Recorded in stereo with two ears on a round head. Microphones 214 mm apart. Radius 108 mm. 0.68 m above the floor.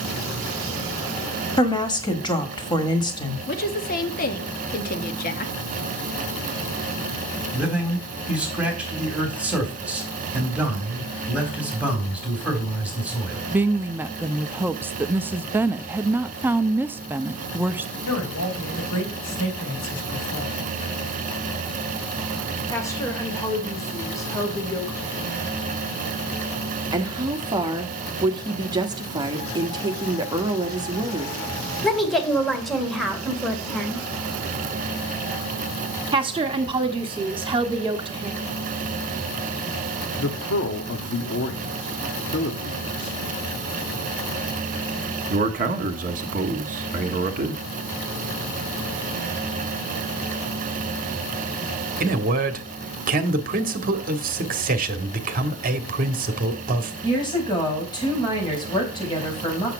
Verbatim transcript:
Her mask had dropped for an instant. Which is the same thing, continued Jack. Living, he scratched the earth's surface, and dying, left his bones to fertilize the soil. Bingley met them with hopes that Missus Bennet had not found Miss Bennet worse. You're involved in a great snake dances before. Castor and Polydeuces held the yoke. And how far would he be justified in taking the Earl at his word? Let me get you a lunch anyhow, implored Ken. Castor and Polydeuces held the yoke to him. The pearl of the Orient, Philippines. Your counters, I suppose, I interrupted. In a word, can the principle of succession become a principle of... Years ago, two miners worked together for months.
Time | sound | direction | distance
1.6 | a woman speaking | 20° left (ahead or behind) | 1.5 m
3.5 | a woman speaking | 40° left (ahead or behind) | 1.2 m
7.5 | a man speaking | 5° right (ahead or behind) | 4 m
13.5 | a woman speaking | 10° right (ahead or behind) | 0.5 m
18.1 | a man speaking | 80° left | 3 m
22.7 | a woman speaking | 15° left (ahead or behind) | 3 m
26.9 | a woman speaking | 20° right (ahead or behind) | 1.5 m
31.8 | a woman speaking | centre (ahead or behind) | 2 m
36.1 | a woman speaking | 20° right (ahead or behind) | 1.5 m
40.2 | a man speaking | 50° left (ahead or behind) | 1.2 m
45.3 | a man speaking | 35° right (ahead or behind) | 1.3 m
52.0 | a man speaking | 40° right (ahead or behind) | 1.5 m
57.0 | a woman speaking | 20° left (ahead or behind) | 4.5 m